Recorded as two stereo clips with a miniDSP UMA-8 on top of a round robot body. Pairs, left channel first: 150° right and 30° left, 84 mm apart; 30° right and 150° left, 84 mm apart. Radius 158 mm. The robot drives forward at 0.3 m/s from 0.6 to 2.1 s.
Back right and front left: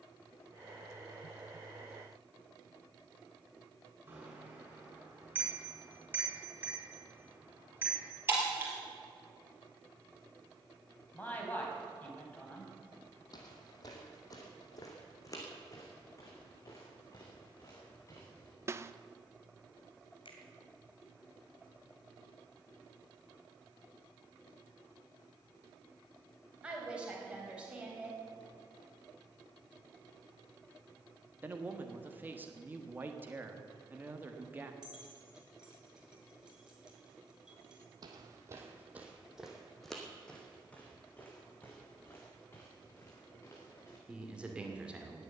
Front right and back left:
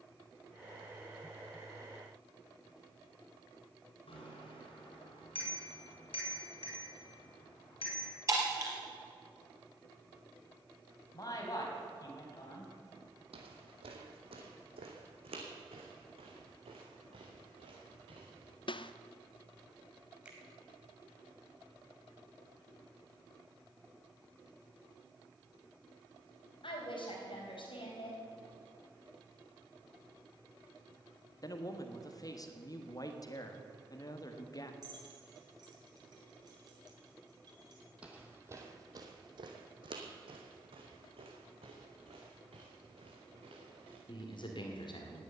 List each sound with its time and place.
4.1 s a bicycle bell: 40° right, 5 m
8.3 s breaking glass: 95° left, 4 m
11.1 s a man speaking: 80° right, 3.5 m
13.3 s footsteps: 165° left, 1.4 m; by 18.5 s 155° left, 4 m
18.7 s a snare drum: 25° right, 0.7 m
20.2 s a finger snap: 130° right, 3 m
26.6 s a woman speaking: 50° right, 5 m
31.4 s a man speaking: 30° right, 1.7 m
34.8 s keys jangling: 110° left, 4 m
38.0 s footsteps: 75° left, 1.1 m; by 44.0 s 150° left, 4 m
44.1 s a man speaking: 45° right, 2 m